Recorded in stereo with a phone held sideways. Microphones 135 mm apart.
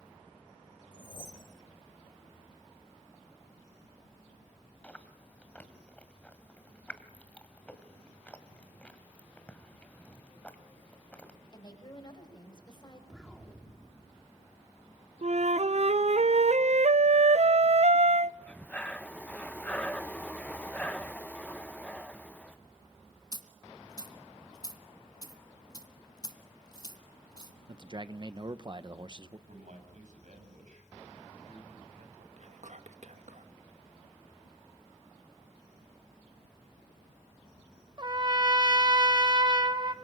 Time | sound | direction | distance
0.9 | a whoosh | 35° left (ahead or behind) | 1.1 m
4.8 | chewing | 10° left (ahead or behind) | 2 m
11.5 | a woman speaking | 35° left (ahead or behind) | 5.5 m
13.1 | an explosion | 5° right (ahead or behind) | 4 m
15.2 | a flute | 60° right (ahead or behind) | 0.5 m
18.4 | breathing | 10° left (ahead or behind) | 0.5 m
23.3 | a dropped coin | 35° left (ahead or behind) | 1.8 m
27.7 | a man speaking | 35° right (ahead or behind) | 1.0 m
29.5 | a man speaking | 75° right (ahead or behind) | 6.5 m
32.4 | whispering | 65° right (ahead or behind) | 1.2 m
38.0 | a trumpet | 35° right (ahead or behind) | 1.3 m